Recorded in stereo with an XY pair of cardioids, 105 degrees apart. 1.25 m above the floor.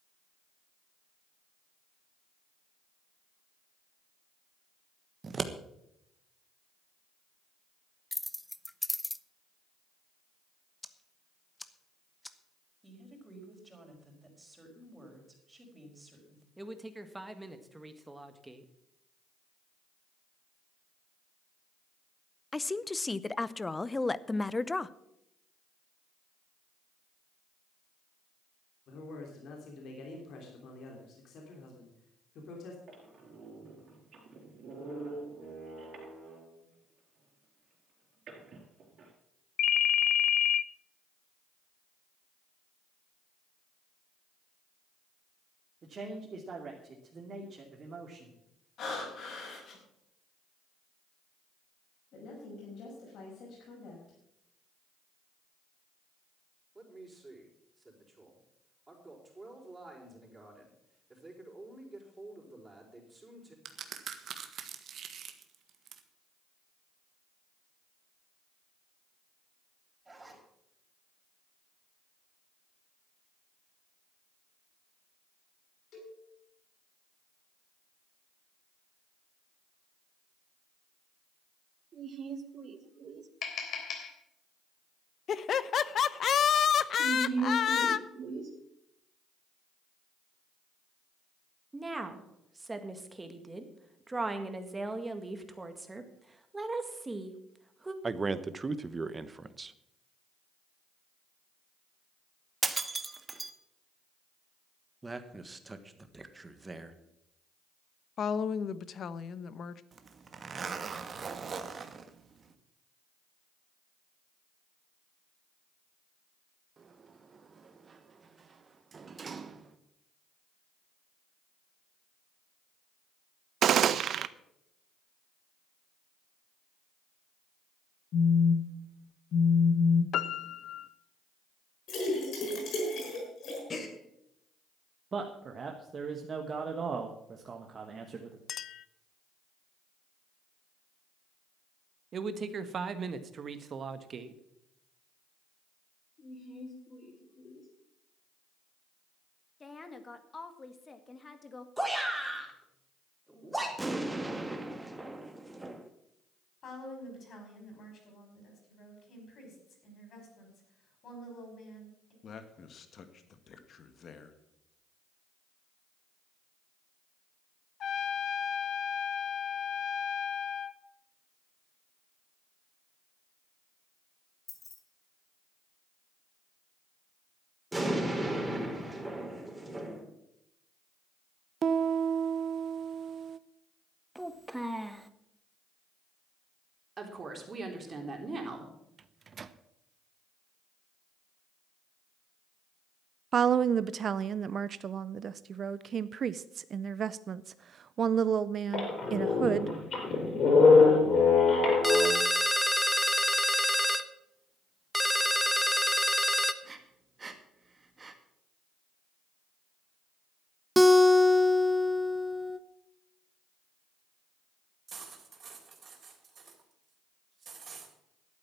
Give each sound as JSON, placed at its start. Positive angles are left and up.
{"t": 5.2, "sound": "scissors", "azimuth_deg": -35, "distance_m": 1.3}
{"t": 8.1, "sound": "keys jangling", "azimuth_deg": 5, "distance_m": 0.5}
{"t": 10.8, "sound": "ticking", "azimuth_deg": 10, "distance_m": 1.0}
{"t": 12.8, "sound": "a woman speaking", "azimuth_deg": -20, "distance_m": 5.0}
{"t": 16.6, "sound": "a man speaking", "azimuth_deg": -10, "distance_m": 1.7}
{"t": 22.5, "sound": "a woman speaking", "azimuth_deg": 20, "distance_m": 0.6}
{"t": 28.9, "sound": "a man speaking", "azimuth_deg": 70, "distance_m": 3.0}
{"t": 32.9, "sound": "a squeak", "azimuth_deg": -55, "distance_m": 3.5}
{"t": 39.6, "sound": "a ringtone", "azimuth_deg": 60, "distance_m": 0.5}
{"t": 45.8, "sound": "a man speaking", "azimuth_deg": -40, "distance_m": 2.5}
{"t": 48.8, "sound": "breathing", "azimuth_deg": 65, "distance_m": 5.0}
{"t": 52.1, "sound": "a woman speaking", "azimuth_deg": 70, "distance_m": 5.5}
{"t": 56.8, "sound": "a man speaking", "azimuth_deg": -20, "distance_m": 5.5}
{"t": 63.6, "sound": "a crack", "azimuth_deg": -60, "distance_m": 1.5}
{"t": 70.0, "sound": "a zipper", "azimuth_deg": -20, "distance_m": 5.5}
{"t": 75.9, "sound": "a cowbell", "azimuth_deg": 70, "distance_m": 6.0}
{"t": 81.9, "sound": "a woman speaking", "azimuth_deg": -50, "distance_m": 1.4}
{"t": 83.4, "sound": "tapping", "azimuth_deg": 65, "distance_m": 3.5}
{"t": 85.3, "sound": "laughter", "azimuth_deg": 55, "distance_m": 0.8}
{"t": 87.0, "sound": "a woman speaking", "azimuth_deg": -55, "distance_m": 3.0}
{"t": 91.7, "sound": "a woman speaking", "azimuth_deg": -20, "distance_m": 1.9}
{"t": 98.0, "sound": "a man speaking", "azimuth_deg": -25, "distance_m": 0.9}
{"t": 102.6, "sound": "breaking glass", "azimuth_deg": -20, "distance_m": 1.3}
{"t": 105.0, "sound": "a man speaking", "azimuth_deg": -20, "distance_m": 1.6}
{"t": 108.2, "sound": "a woman speaking", "azimuth_deg": 55, "distance_m": 0.9}
{"t": 109.9, "sound": "a zipper", "azimuth_deg": -40, "distance_m": 1.3}
{"t": 116.8, "sound": "a sliding door", "azimuth_deg": -35, "distance_m": 1.1}
{"t": 123.6, "sound": "a gunshot", "azimuth_deg": -60, "distance_m": 0.6}
{"t": 128.1, "sound": "a phone buzzing", "azimuth_deg": 70, "distance_m": 1.2}
{"t": 130.1, "sound": "a piano", "azimuth_deg": 70, "distance_m": 0.7}
{"t": 131.9, "sound": "a splash", "azimuth_deg": 65, "distance_m": 6.0}
{"t": 133.7, "sound": "a gasp", "azimuth_deg": 40, "distance_m": 2.5}
{"t": 135.1, "sound": "a man speaking", "azimuth_deg": -40, "distance_m": 1.4}
{"t": 138.5, "sound": "a clink", "azimuth_deg": 55, "distance_m": 0.5}
{"t": 142.1, "sound": "a man speaking", "azimuth_deg": -45, "distance_m": 1.4}
{"t": 146.2, "sound": "a woman speaking", "azimuth_deg": 45, "distance_m": 4.0}
{"t": 149.6, "sound": "a woman speaking", "azimuth_deg": 30, "distance_m": 1.8}
{"t": 151.8, "sound": "a shout", "azimuth_deg": -5, "distance_m": 4.0}
{"t": 153.8, "sound": "an explosion", "azimuth_deg": -15, "distance_m": 1.7}
{"t": 156.6, "sound": "a woman speaking", "azimuth_deg": 55, "distance_m": 5.5}
{"t": 162.2, "sound": "a man speaking", "azimuth_deg": 55, "distance_m": 1.8}
{"t": 167.8, "sound": "a trumpet", "azimuth_deg": 60, "distance_m": 1.0}
{"t": 174.5, "sound": "keys jangling", "azimuth_deg": 40, "distance_m": 2.5}
{"t": 177.7, "sound": "an explosion", "azimuth_deg": -10, "distance_m": 4.5}
{"t": 181.6, "sound": "a piano", "azimuth_deg": -50, "distance_m": 0.7}
{"t": 184.2, "sound": "a child speaking", "azimuth_deg": -5, "distance_m": 1.2}
{"t": 187.0, "sound": "a woman speaking", "azimuth_deg": -40, "distance_m": 3.5}
{"t": 189.0, "sound": "a microwave", "azimuth_deg": -40, "distance_m": 0.7}
{"t": 193.3, "sound": "a woman speaking", "azimuth_deg": -50, "distance_m": 0.5}
{"t": 198.7, "sound": "a squeak", "azimuth_deg": 55, "distance_m": 5.0}
{"t": 201.8, "sound": "a ringtone", "azimuth_deg": 5, "distance_m": 1.0}
{"t": 206.6, "sound": "breathing", "azimuth_deg": -30, "distance_m": 1.7}
{"t": 210.8, "sound": "a guitar", "azimuth_deg": 0, "distance_m": 1.1}
{"t": 214.9, "sound": "cutlery clinking", "azimuth_deg": -45, "distance_m": 3.5}